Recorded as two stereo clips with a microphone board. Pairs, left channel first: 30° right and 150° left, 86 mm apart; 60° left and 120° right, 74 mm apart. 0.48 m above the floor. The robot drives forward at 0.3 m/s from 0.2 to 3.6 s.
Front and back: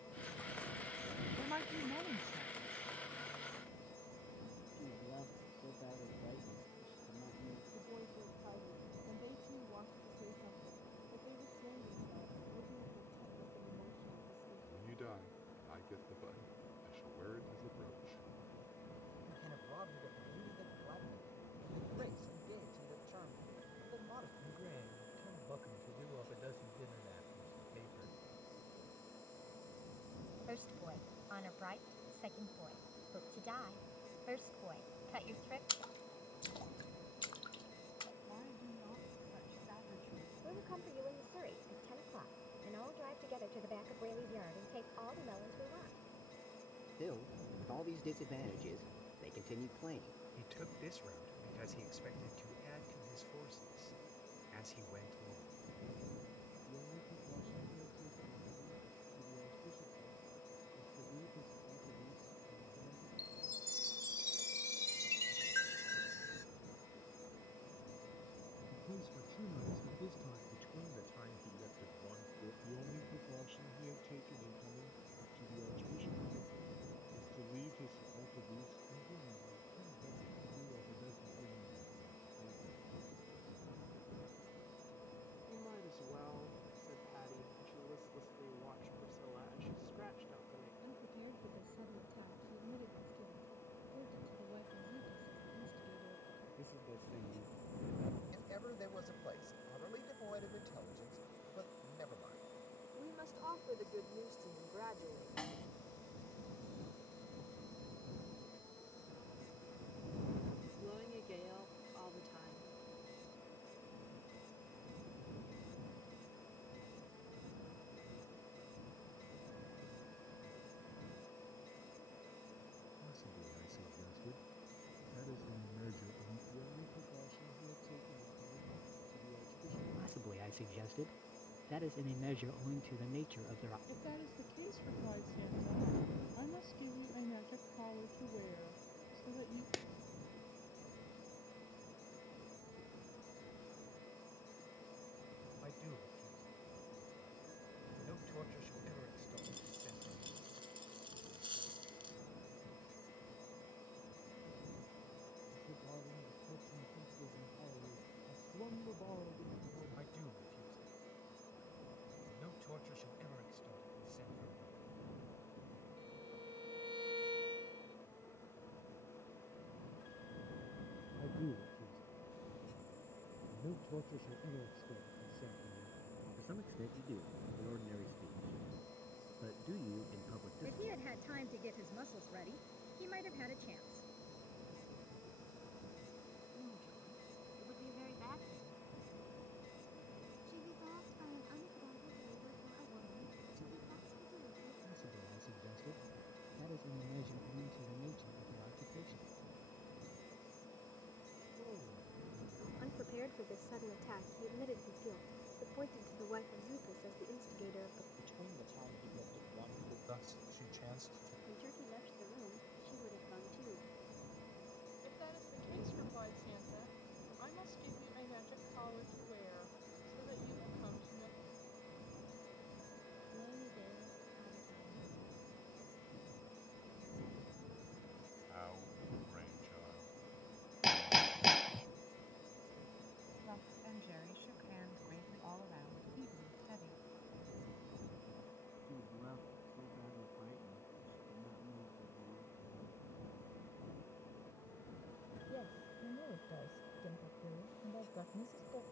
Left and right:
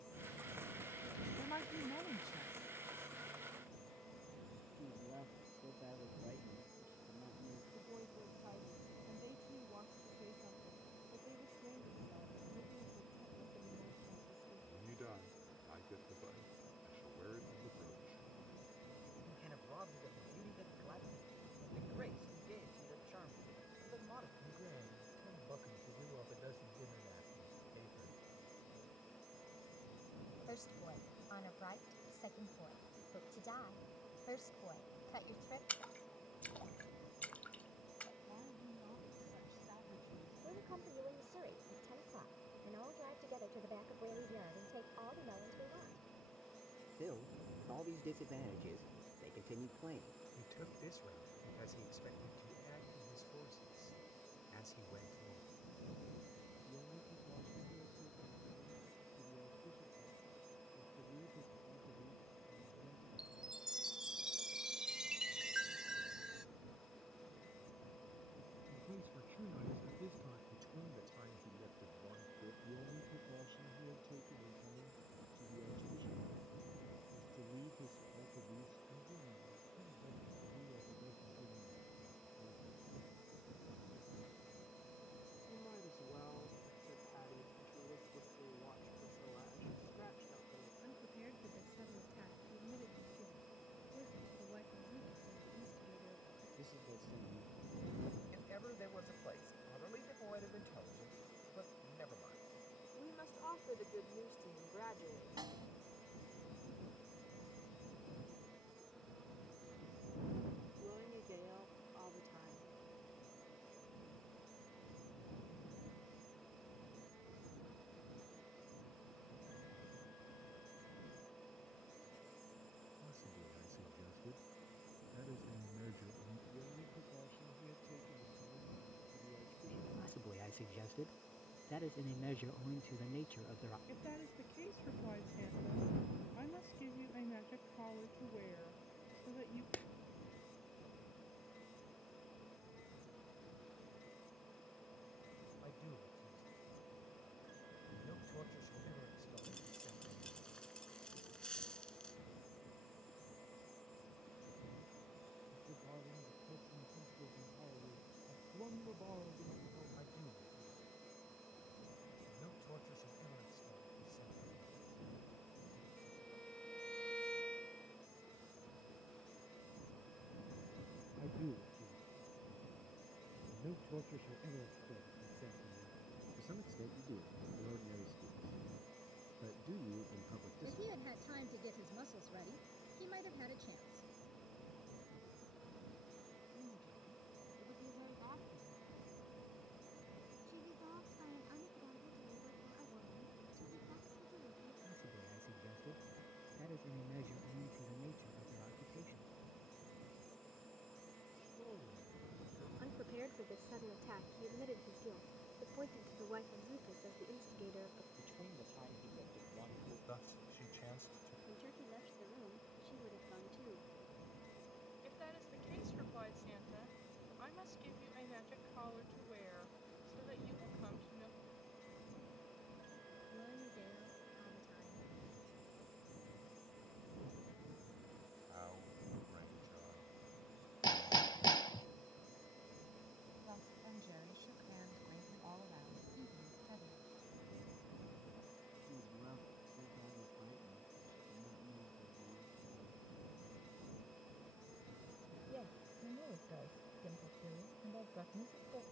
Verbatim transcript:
There might be an enemy chest. Yeah, so bad with lightning. It's just a nightmare. The boys were excited, and they too wanted to say something, but they restrained themselves, looking at their tent with an emotional suspicion. When you die, I get the button. I shall wear it as a brooch. You can applaud with the beauty that flatters, and the grace and gaiety that charm you, and the modesty gray can buckle to do off a dozen dinner napkins to paper. First boy, honor bright. Second boy, hope to die. First boy, cut your throat. Why are we not such savages? We will come for you in the Surrey at ten o'clock, and all drive together to the back of Braley's yard and take all the melons we want. Still, with all these disadvantages, they continued playing. He took this route because he expected to add to his forces as he went along. The only precaution he had taken in coming to the Archbishop's was to leave his arquebus in the hands of the priest. The place for Truna is at this time. Between the time he lifted one foot, the only precaution he had taken in coming to the Archbishop's was to leave his arquebus in the hands to do off a dozen dinner napkins to paper. You might as well, said Patty, as she listlessly watched Priscilla as she scratched out the name. Unprepared for this sudden attack, he admitted his guilt, working to the wife and weakest of the instigator of the crime. This is but saying, if ever there was a place utterly devoid of intelligence, but never mind. We must offer the good news to him gradually. Blowing a gale all the time. Possibly, I suggested. That is the emerger in the only precaution he had taken in coming to the Archbishop. Possibly, I suggested. That is in a measure owing to the nature of their... If that is the case, replied Santa, I must give you a magic collar to wear, so that you... I do refuse, said the priest. No torture shall ever extort consent from me. Disregarding the custom principles entirely, I flung the bargain from home. I do refuse, said the priest. No torture shall ever extort consent from me. I do refuse, said the priest. No torture shall ever extort consent from me. To some extent you do, in ordinary speech. But do you in public discipline? If he had had time to get his muscles ready, he might have had a chance. It would be a very bad thing. She resolved by an unavoidable labor for a woman to effect the delivery. Possibly, I suggested. That is in a measure owing to the nature of their occupation. Unprepared for this sudden attack, he admitted his guilt, but pointed to the wife of Rufus as the instigator of the... Between the time he lifted one foot... Thus she chanced to... When Turkey left the room, she would have gone too. If that is the case, replied Santa, I must give you a magic collar to wear, so that you will come to know... Blowing a gale all the time. How is the grandchild? Fluff and Jerry shook hands gravely all around, even with Teddy. He was left so badly frightened, did not know if it belonged to life or death. Yes, I know it does, dimpled Billy, and I've got Missus Bolton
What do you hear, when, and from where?
1.4 s a woman speaking: 90° left; by 2.7 s 100° left
4.8 s a man speaking: 65° right
7.7 s a woman speaking: 170° right
14.6 s a man speaking: 135° right
19.3 s a man speaking: 165° left
24.4 s a man speaking: 150° right
30.5 s a woman speaking: 80° left
35.7 s a splash: 10° right
38.3 s a woman speaking: 145° right
40.4 s a woman speaking: 145° right
47.0 s a man speaking: 95° right
50.4 s a man speaking: 60° left
56.7 s a man speaking: 10° right
63.2 s a chime: 50° right
68.7 s a man speaking: 60° right
70.5 s a man speaking: 95° right
72.6 s a man speaking: 125° right
78.9 s a man speaking: 110° right
85.5 s a woman speaking: 70° left
90.8 s a woman speaking: 160° left
96.6 s a man speaking: 95° right
98.3 s a man speaking: 5° left
103.0 s a woman speaking: 110° left
105.4 s a snare drum: 110° right
110.8 s a woman speaking: 135° right
123.0 s a man speaking: 75° right
126.5 s a man speaking: 10° right
130.0 s a man speaking: 95° left
133.9 s a woman speaking: straight ahead
139.7 s a clap: 55° left
145.6 s a man speaking: 45° left
149.4 s a dropped coin: 135° left
155.5 s a man speaking: 65° right
160.0 s a man speaking: 50° left
166.0 s a violin: 135° left
171.2 s a man speaking: 55° right
176.4 s a man speaking: 145° right
180.6 s a woman speaking: 145° right
186.6 s a woman speaking: 130° right
190.5 s a woman speaking: 165° right
194.8 s a man speaking: straight behind
201.4 s a man speaking: 145° left
202.8 s a woman speaking: 75° right
208.2 s a man speaking: 170° left
210.1 s a man speaking: 115° left
211.5 s a woman speaking: 50° right
215.0 s a woman speaking: 35° right
223.3 s a woman speaking: 150° left
228.5 s a man speaking: 135° right
230.8 s hammering: 60° left
233.4 s a woman speaking: 150° right
238.9 s a man speaking: 150° right
245.5 s a woman speaking: 55° right